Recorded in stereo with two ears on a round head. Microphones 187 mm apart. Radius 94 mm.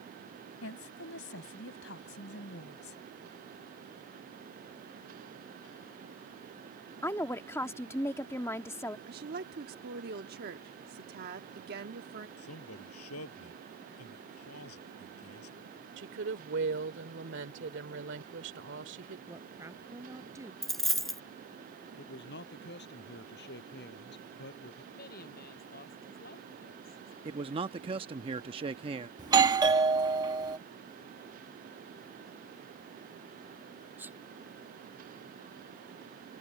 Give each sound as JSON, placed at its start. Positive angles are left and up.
{"t": 0.6, "sound": "a woman speaking", "side_deg": 75}
{"t": 7.0, "sound": "a woman speaking", "side_deg": 15}
{"t": 9.1, "sound": "a woman speaking", "side_deg": -50}
{"t": 12.4, "sound": "a man speaking", "side_deg": 85}
{"t": 16.0, "sound": "a woman speaking", "side_deg": -60}
{"t": 19.3, "sound": "a woman speaking", "side_deg": -15}
{"t": 20.6, "sound": "a dropped coin", "side_deg": 0}
{"t": 22.0, "sound": "a man speaking", "side_deg": 55}
{"t": 24.9, "sound": "a woman speaking", "side_deg": 50}
{"t": 27.2, "sound": "a man speaking", "side_deg": -25}
{"t": 29.2, "sound": "a doorbell", "side_deg": -20}
{"t": 34.0, "sound": "a sneeze", "side_deg": -10}